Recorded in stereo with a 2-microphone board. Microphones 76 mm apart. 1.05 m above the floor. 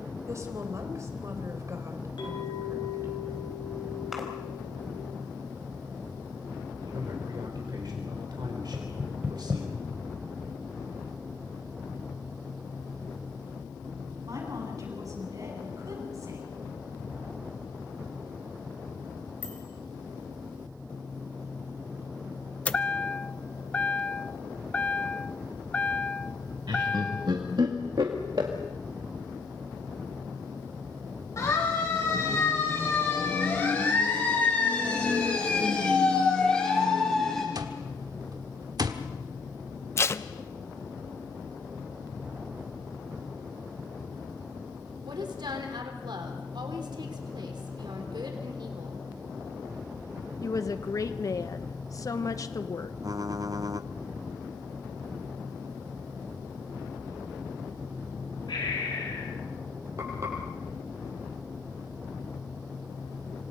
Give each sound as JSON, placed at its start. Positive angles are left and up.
{"t": 0.3, "sound": "a woman speaking", "side_deg": -45, "distance_m": 3.5}
{"t": 2.2, "sound": "a clink", "side_deg": 85, "distance_m": 9.0}
{"t": 4.1, "sound": "a splash", "side_deg": 0, "distance_m": 4.0}
{"t": 6.8, "sound": "a man speaking", "side_deg": -70, "distance_m": 3.5}
{"t": 8.7, "sound": "knocking", "side_deg": -30, "distance_m": 3.5}
{"t": 14.2, "sound": "a woman speaking", "side_deg": -50, "distance_m": 8.0}
{"t": 19.4, "sound": "a bicycle bell", "side_deg": 20, "distance_m": 4.5}
{"t": 22.6, "sound": "a chime", "side_deg": 20, "distance_m": 0.6}
{"t": 26.7, "sound": "laughter", "side_deg": -75, "distance_m": 1.9}
{"t": 31.4, "sound": "a siren", "side_deg": 45, "distance_m": 7.0}
{"t": 37.5, "sound": "an alarm clock", "side_deg": -60, "distance_m": 1.5}
{"t": 40.0, "sound": "tape being pulled", "side_deg": 35, "distance_m": 0.7}
{"t": 45.0, "sound": "a woman speaking", "side_deg": -75, "distance_m": 3.5}
{"t": 50.4, "sound": "a woman speaking", "side_deg": 50, "distance_m": 1.0}
{"t": 53.0, "sound": "typing on a keyboard", "side_deg": -50, "distance_m": 0.6}
{"t": 58.5, "sound": "breathing", "side_deg": 75, "distance_m": 8.0}
{"t": 60.0, "sound": "frying", "side_deg": -45, "distance_m": 7.0}